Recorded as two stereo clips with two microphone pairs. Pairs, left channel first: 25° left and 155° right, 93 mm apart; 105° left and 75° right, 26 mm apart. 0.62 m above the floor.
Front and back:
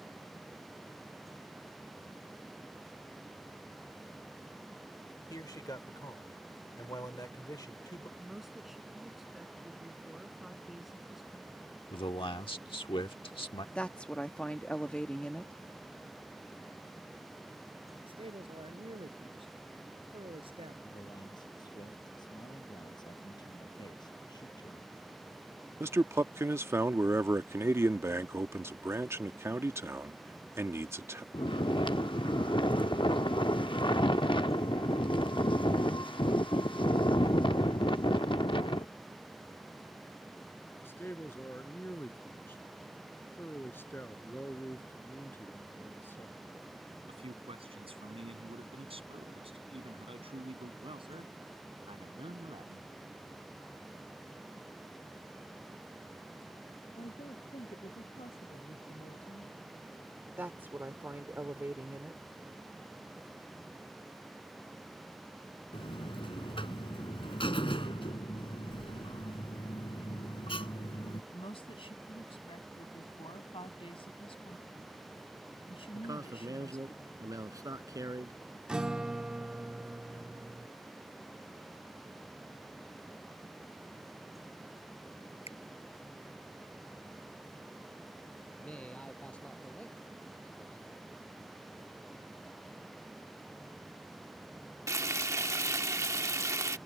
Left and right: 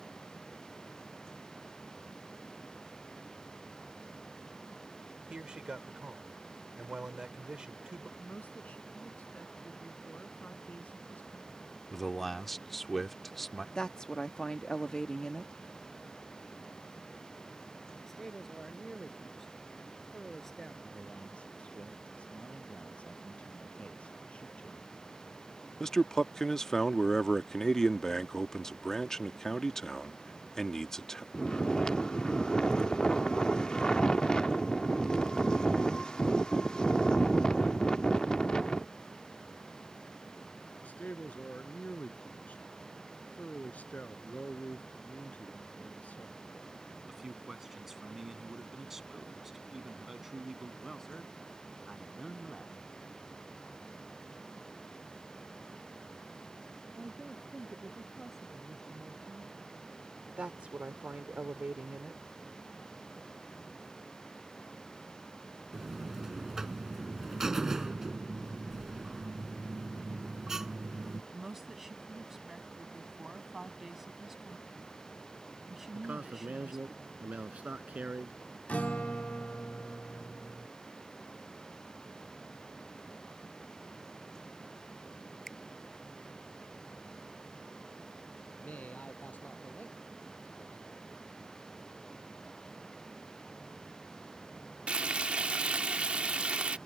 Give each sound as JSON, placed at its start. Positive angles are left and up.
{"t": 5.3, "sound": "a man speaking", "azimuth_deg": -20}
{"t": 8.2, "sound": "a woman speaking", "azimuth_deg": 120}
{"t": 11.9, "sound": "a man speaking", "azimuth_deg": 25}
{"t": 13.8, "sound": "a woman speaking", "azimuth_deg": 90}
{"t": 18.0, "sound": "a man speaking", "azimuth_deg": -175}
{"t": 20.8, "sound": "a man speaking", "azimuth_deg": 70}
{"t": 25.8, "sound": "a man speaking", "azimuth_deg": 165}
{"t": 31.3, "sound": "snoring", "azimuth_deg": 50}
{"t": 40.8, "sound": "a man speaking", "azimuth_deg": 95}
{"t": 47.1, "sound": "a man speaking", "azimuth_deg": -150}
{"t": 50.8, "sound": "a man speaking", "azimuth_deg": -175}
{"t": 57.0, "sound": "a woman speaking", "azimuth_deg": 25}
{"t": 60.4, "sound": "a woman speaking", "azimuth_deg": -85}
{"t": 65.7, "sound": "a buzzer", "azimuth_deg": 0}
{"t": 71.3, "sound": "a woman speaking", "azimuth_deg": 5}
{"t": 75.9, "sound": "a man speaking", "azimuth_deg": -100}
{"t": 78.7, "sound": "a guitar", "azimuth_deg": 120}
{"t": 85.5, "sound": "a finger snap", "azimuth_deg": 30}
{"t": 88.5, "sound": "a man speaking", "azimuth_deg": 105}
{"t": 94.9, "sound": "frying", "azimuth_deg": -100}